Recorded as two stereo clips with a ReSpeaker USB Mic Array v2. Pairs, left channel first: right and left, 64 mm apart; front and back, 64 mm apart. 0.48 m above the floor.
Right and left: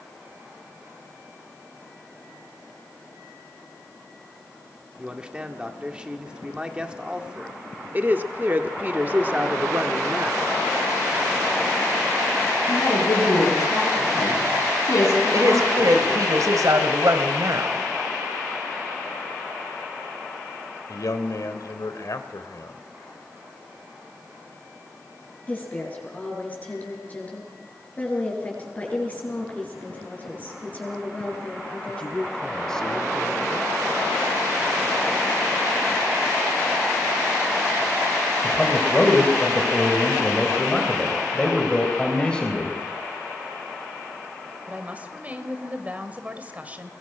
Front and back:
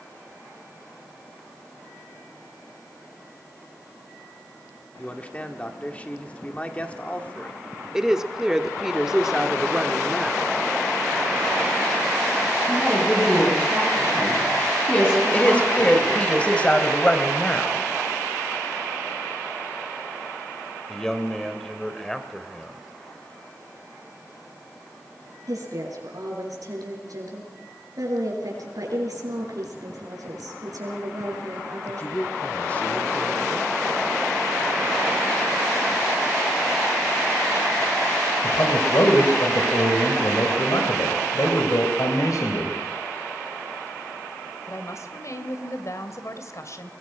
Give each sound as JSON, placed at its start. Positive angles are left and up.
{"t": 5.0, "sound": "a man speaking", "azimuth_deg": 35, "distance_m": 1.4}
{"t": 7.9, "sound": "a woman speaking", "azimuth_deg": 110, "distance_m": 1.0}
{"t": 12.7, "sound": "a woman speaking", "azimuth_deg": -60, "distance_m": 8.0}
{"t": 15.3, "sound": "a woman speaking", "azimuth_deg": 70, "distance_m": 2.0}
{"t": 20.9, "sound": "a man speaking", "azimuth_deg": -80, "distance_m": 1.5}
{"t": 25.5, "sound": "a woman speaking", "azimuth_deg": -155, "distance_m": 7.0}
{"t": 31.9, "sound": "a man speaking", "azimuth_deg": -20, "distance_m": 0.8}
{"t": 38.4, "sound": "a man speaking", "azimuth_deg": -20, "distance_m": 3.0}
{"t": 44.7, "sound": "a woman speaking", "azimuth_deg": 25, "distance_m": 2.0}